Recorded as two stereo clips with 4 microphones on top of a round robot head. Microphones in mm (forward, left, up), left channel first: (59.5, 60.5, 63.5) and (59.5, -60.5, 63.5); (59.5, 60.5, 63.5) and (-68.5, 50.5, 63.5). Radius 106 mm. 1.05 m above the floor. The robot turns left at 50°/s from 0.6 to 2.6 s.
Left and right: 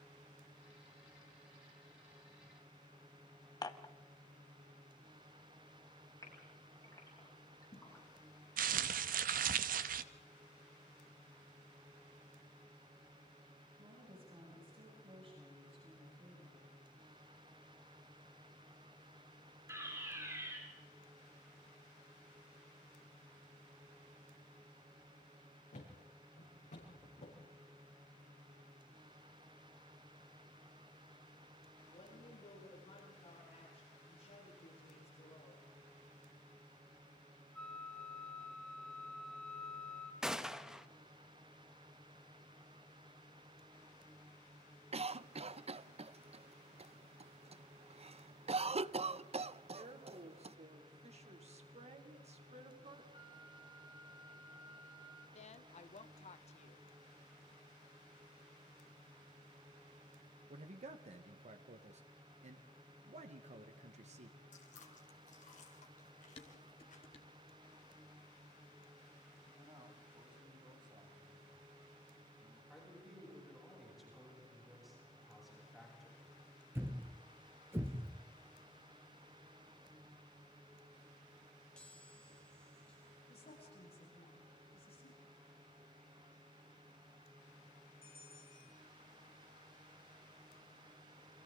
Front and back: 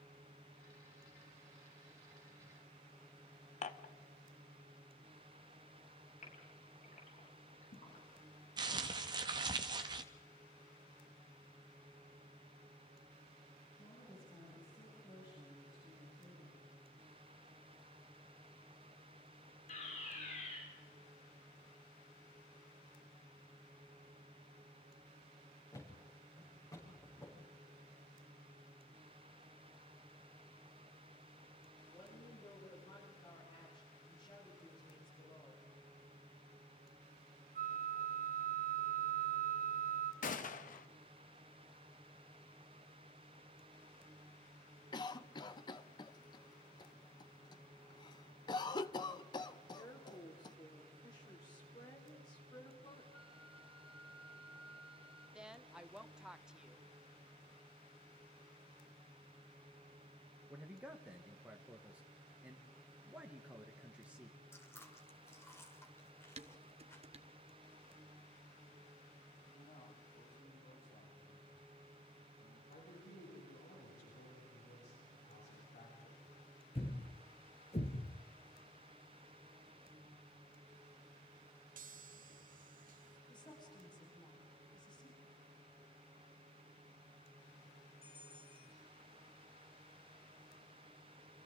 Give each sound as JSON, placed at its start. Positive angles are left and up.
{"t": 3.6, "sound": "dishes clattering", "azimuth_deg": 30, "distance_m": 1.2}
{"t": 6.2, "sound": "a gasp", "azimuth_deg": 30, "distance_m": 8.0}
{"t": 8.6, "sound": "crumpling", "azimuth_deg": -110, "distance_m": 0.6}
{"t": 13.8, "sound": "a woman speaking", "azimuth_deg": -50, "distance_m": 7.5}
{"t": 19.7, "sound": "a fire alarm", "azimuth_deg": -25, "distance_m": 8.5}
{"t": 25.7, "sound": "a thud", "azimuth_deg": 65, "distance_m": 6.0}
{"t": 31.9, "sound": "a woman speaking", "azimuth_deg": 50, "distance_m": 10.0}
{"t": 37.5, "sound": "a flute", "azimuth_deg": 175, "distance_m": 1.4}
{"t": 40.2, "sound": "a gunshot", "azimuth_deg": -5, "distance_m": 1.5}
{"t": 44.9, "sound": "a cough", "azimuth_deg": -55, "distance_m": 0.8}
{"t": 49.7, "sound": "a woman speaking", "azimuth_deg": -60, "distance_m": 3.0}
{"t": 53.1, "sound": "a flute", "azimuth_deg": 100, "distance_m": 2.5}
{"t": 55.4, "sound": "a woman speaking", "azimuth_deg": 100, "distance_m": 1.2}
{"t": 60.5, "sound": "a man speaking", "azimuth_deg": -95, "distance_m": 1.3}
{"t": 64.5, "sound": "chewing", "azimuth_deg": 75, "distance_m": 2.5}
{"t": 66.4, "sound": "dishes clattering", "azimuth_deg": 145, "distance_m": 1.6}
{"t": 69.5, "sound": "a man speaking", "azimuth_deg": -40, "distance_m": 7.0}
{"t": 72.7, "sound": "a man speaking", "azimuth_deg": 0, "distance_m": 8.5}
{"t": 76.8, "sound": "a thud", "azimuth_deg": -30, "distance_m": 1.2}
{"t": 81.8, "sound": "a chime", "azimuth_deg": 175, "distance_m": 1.0}
{"t": 83.3, "sound": "a woman speaking", "azimuth_deg": 55, "distance_m": 8.5}
{"t": 88.0, "sound": "a bell", "azimuth_deg": 45, "distance_m": 7.5}